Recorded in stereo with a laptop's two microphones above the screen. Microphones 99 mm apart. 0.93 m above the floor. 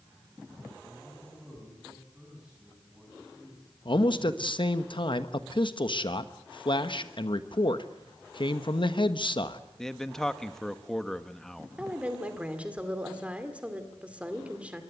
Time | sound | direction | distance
0.9 | a man speaking | 5° right (ahead or behind) | 6 m
3.9 | a man speaking | 55° left (ahead or behind) | 1.3 m
9.8 | a man speaking | 5° left (ahead or behind) | 0.9 m
11.8 | a woman speaking | 10° right (ahead or behind) | 2 m